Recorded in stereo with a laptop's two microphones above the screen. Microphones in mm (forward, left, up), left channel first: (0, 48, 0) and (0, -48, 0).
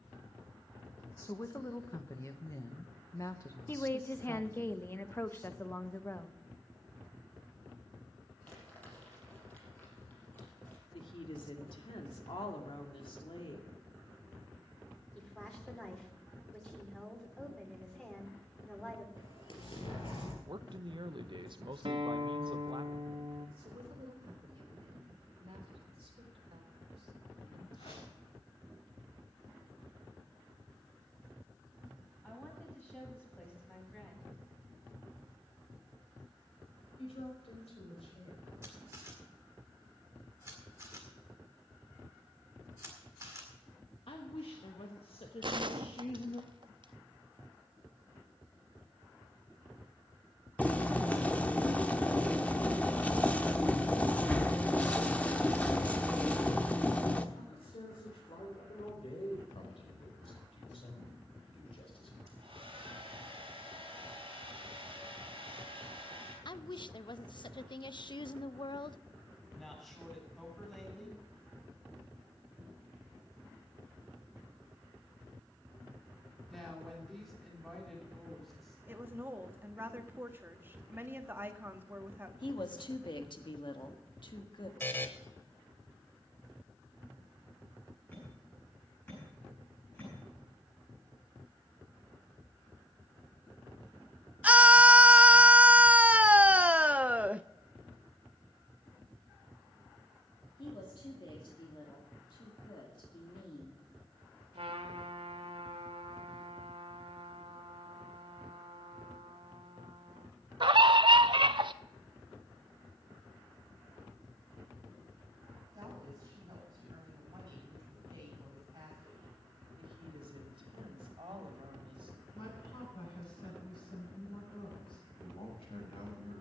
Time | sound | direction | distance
1.2 | a woman speaking | 35° left (ahead or behind) | 1.0 m
3.7 | a woman speaking | 25° left (ahead or behind) | 1.0 m
8.5 | crumpling | 20° left (ahead or behind) | 5 m
10.9 | a woman speaking | 60° left (ahead or behind) | 2 m
15.2 | a woman speaking | 10° left (ahead or behind) | 4 m
19.1 | an explosion | 60° left (ahead or behind) | 3 m
20.4 | a man speaking | 55° right (ahead or behind) | 0.8 m
21.9 | a guitar | 65° right (ahead or behind) | 1.3 m
23.6 | a woman speaking | 70° right (ahead or behind) | 2.5 m
27.8 | a whoosh | 60° left (ahead or behind) | 5.5 m
32.2 | a woman speaking | 20° left (ahead or behind) | 7.5 m
37.0 | a woman speaking | 85° left | 5.5 m
38.6 | a camera shutter | 30° right (ahead or behind) | 1.9 m
44.1 | a woman speaking | 75° left (ahead or behind) | 1.2 m
45.4 | a gunshot | 55° right (ahead or behind) | 0.5 m
50.6 | boiling | 15° left (ahead or behind) | 1.1 m
57.4 | a man speaking | 85° left | 4 m
59.5 | a man speaking | 75° left (ahead or behind) | 4.5 m
62.3 | a hair dryer | 65° right (ahead or behind) | 3.5 m
66.5 | a woman speaking | 55° left (ahead or behind) | 0.6 m
69.5 | a man speaking | 5° left (ahead or behind) | 6.5 m
76.5 | a woman speaking | centre (ahead or behind) | 3.5 m
78.9 | a woman speaking | 20° right (ahead or behind) | 1.6 m
82.4 | a woman speaking | 55° left (ahead or behind) | 1.5 m
84.8 | a buzzer | 20° left (ahead or behind) | 0.9 m
88.1 | hammering | 15° left (ahead or behind) | 8 m
94.4 | a scream | 15° right (ahead or behind) | 0.5 m
100.6 | a woman speaking | 55° left (ahead or behind) | 2.5 m
104.5 | a trumpet | 80° right | 2 m
110.6 | a scream | 55° right (ahead or behind) | 0.6 m
115.7 | a woman speaking | 45° right (ahead or behind) | 6.5 m
119.8 | a woman speaking | 65° right (ahead or behind) | 2.5 m
122.3 | a woman speaking | 65° left (ahead or behind) | 8.5 m
125.2 | a man speaking | 70° left (ahead or behind) | 7 m